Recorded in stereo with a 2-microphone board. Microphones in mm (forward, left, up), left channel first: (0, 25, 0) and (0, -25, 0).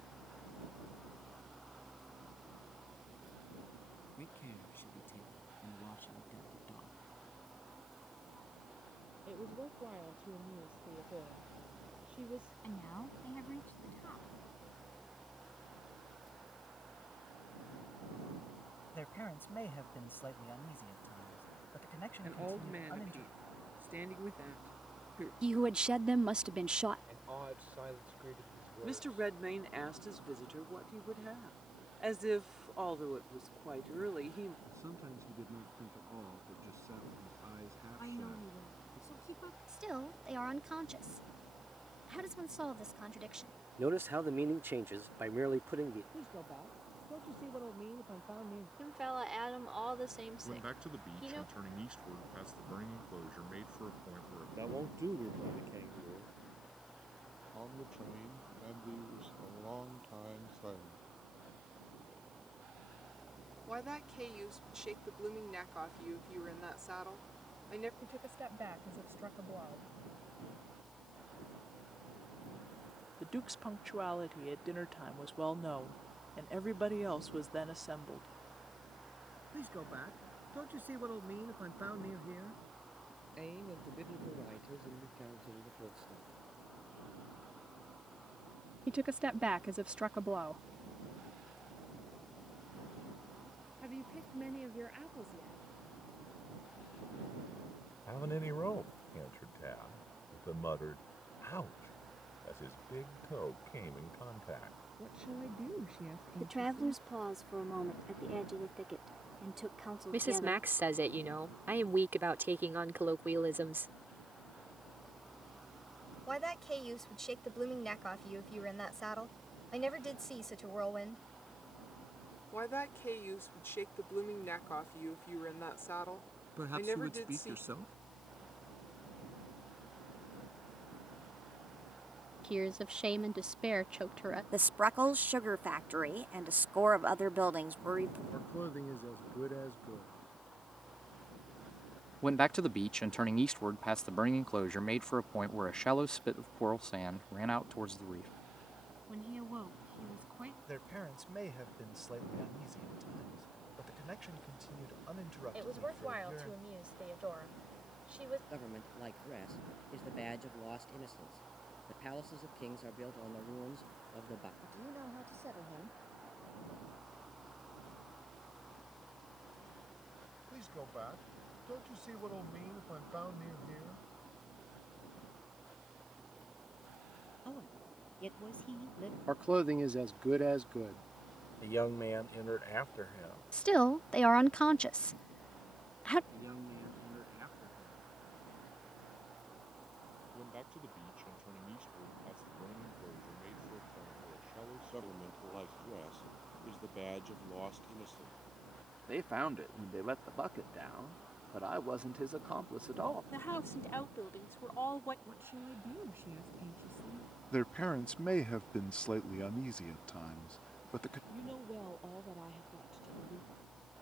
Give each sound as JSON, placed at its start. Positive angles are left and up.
{"t": 4.2, "sound": "a man speaking", "side_deg": 50}
{"t": 9.3, "sound": "a woman speaking", "side_deg": -20}
{"t": 12.6, "sound": "a woman speaking", "side_deg": 35}
{"t": 18.9, "sound": "a man speaking", "side_deg": 45}
{"t": 22.2, "sound": "a woman speaking", "side_deg": -35}
{"t": 25.4, "sound": "a woman speaking", "side_deg": -15}
{"t": 27.1, "sound": "a man speaking", "side_deg": -30}
{"t": 28.8, "sound": "a woman speaking", "side_deg": -10}
{"t": 34.6, "sound": "a man speaking", "side_deg": -80}
{"t": 38.0, "sound": "a woman speaking", "side_deg": 75}
{"t": 39.7, "sound": "a woman speaking", "side_deg": -15}
{"t": 43.8, "sound": "a man speaking", "side_deg": -45}
{"t": 46.1, "sound": "a man speaking", "side_deg": -15}
{"t": 48.8, "sound": "a woman speaking", "side_deg": -10}
{"t": 50.4, "sound": "a man speaking", "side_deg": -20}
{"t": 54.6, "sound": "a man speaking", "side_deg": -80}
{"t": 57.5, "sound": "a man speaking", "side_deg": -15}
{"t": 63.7, "sound": "a woman speaking", "side_deg": -10}
{"t": 68.0, "sound": "a woman speaking", "side_deg": -50}
{"t": 73.2, "sound": "a woman speaking", "side_deg": -5}
{"t": 79.5, "sound": "a man speaking", "side_deg": -40}
{"t": 83.4, "sound": "a man speaking", "side_deg": -15}
{"t": 88.9, "sound": "a woman speaking", "side_deg": -20}
{"t": 93.8, "sound": "a woman speaking", "side_deg": -10}
{"t": 98.1, "sound": "a man speaking", "side_deg": 65}
{"t": 105.0, "sound": "a woman speaking", "side_deg": -15}
{"t": 106.4, "sound": "a woman speaking", "side_deg": -10}
{"t": 110.1, "sound": "a woman speaking", "side_deg": -40}
{"t": 116.3, "sound": "a woman speaking", "side_deg": 10}
{"t": 122.5, "sound": "a woman speaking", "side_deg": 50}
{"t": 126.6, "sound": "a man speaking", "side_deg": -50}
{"t": 132.4, "sound": "a woman speaking", "side_deg": -15}
{"t": 134.5, "sound": "a woman speaking", "side_deg": -35}
{"t": 138.3, "sound": "a man speaking", "side_deg": 45}
{"t": 142.2, "sound": "a man speaking", "side_deg": 15}
{"t": 149.1, "sound": "a woman speaking", "side_deg": -25}
{"t": 150.7, "sound": "a man speaking", "side_deg": -10}
{"t": 155.5, "sound": "a woman speaking", "side_deg": -25}
{"t": 158.5, "sound": "a man speaking", "side_deg": 10}
{"t": 164.6, "sound": "a man speaking", "side_deg": -55}
{"t": 170.5, "sound": "a man speaking", "side_deg": -10}
{"t": 177.4, "sound": "a woman speaking", "side_deg": 25}
{"t": 179.3, "sound": "a man speaking", "side_deg": -20}
{"t": 181.6, "sound": "a man speaking", "side_deg": 65}
{"t": 183.5, "sound": "a woman speaking", "side_deg": 20}
{"t": 186.3, "sound": "a man speaking", "side_deg": -80}
{"t": 190.3, "sound": "a man speaking", "side_deg": -20}
{"t": 194.9, "sound": "a man speaking", "side_deg": -5}
{"t": 199.1, "sound": "a man speaking", "side_deg": -25}
{"t": 203.3, "sound": "a woman speaking", "side_deg": 55}
{"t": 205.2, "sound": "a woman speaking", "side_deg": -50}
{"t": 207.5, "sound": "a man speaking", "side_deg": 20}
{"t": 211.3, "sound": "a woman speaking", "side_deg": -10}